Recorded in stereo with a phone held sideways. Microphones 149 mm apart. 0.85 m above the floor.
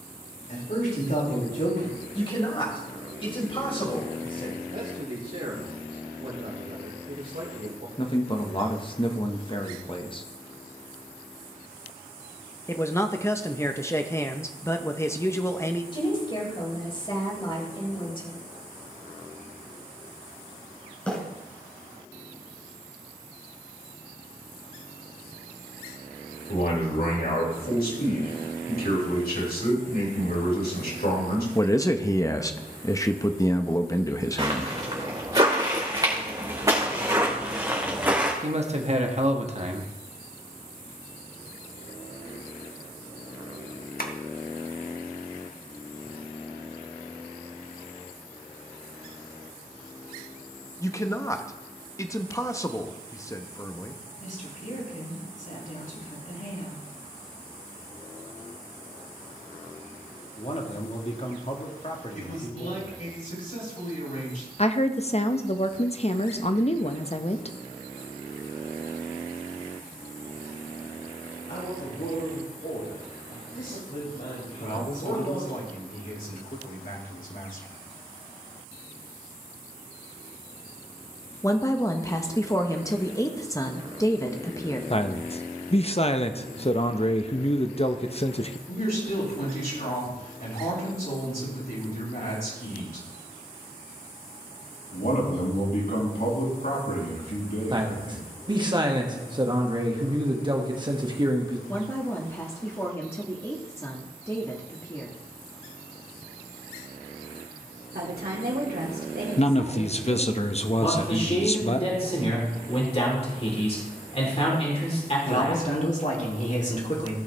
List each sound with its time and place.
0.5 s a man speaking: 60° left (ahead or behind), 5.5 m
2.1 s a man speaking: 35° left (ahead or behind), 4 m
4.7 s a man speaking: 60° right (ahead or behind), 2.5 m
8.0 s a man speaking: 30° left (ahead or behind), 1.1 m
12.7 s a man speaking: 15° left (ahead or behind), 0.7 m
15.9 s a woman speaking: 30° left (ahead or behind), 3.5 m
21.1 s a bird: 10° left (ahead or behind), 3.5 m
26.5 s a man speaking: 75° left (ahead or behind), 5 m
31.6 s a man speaking: 20° left (ahead or behind), 0.7 m
34.4 s footsteps: 30° right (ahead or behind), 4.5 m; by 38.3 s 10° right (ahead or behind), 2.5 m
38.4 s a man speaking: 45° right (ahead or behind), 1.2 m
44.0 s tapping: 65° left (ahead or behind), 1.0 m
50.8 s a man speaking: 20° left (ahead or behind), 0.8 m
54.2 s a woman speaking: 55° left (ahead or behind), 5 m
60.4 s a man speaking: 40° left (ahead or behind), 1.3 m
62.1 s a man speaking: 55° left (ahead or behind), 5 m
64.6 s a woman speaking: 40° left (ahead or behind), 0.7 m
71.5 s a man speaking: 85° left, 3.5 m
74.6 s a man speaking: 60° left (ahead or behind), 2.5 m
81.4 s a woman speaking: 20° left (ahead or behind), 0.9 m
84.9 s a man speaking: 40° left (ahead or behind), 0.6 m
88.7 s a woman speaking: 70° left (ahead or behind), 5 m
94.9 s a man speaking: 75° left (ahead or behind), 5.5 m
97.7 s a man speaking: 25° right (ahead or behind), 1.5 m
101.7 s a woman speaking: 15° left (ahead or behind), 1.3 m
108.0 s a woman speaking: 70° right (ahead or behind), 2 m
109.4 s a man speaking: 40° left (ahead or behind), 0.8 m
110.8 s a man speaking: 40° left (ahead or behind), 3 m
115.3 s a man speaking: 50° left (ahead or behind), 2.5 m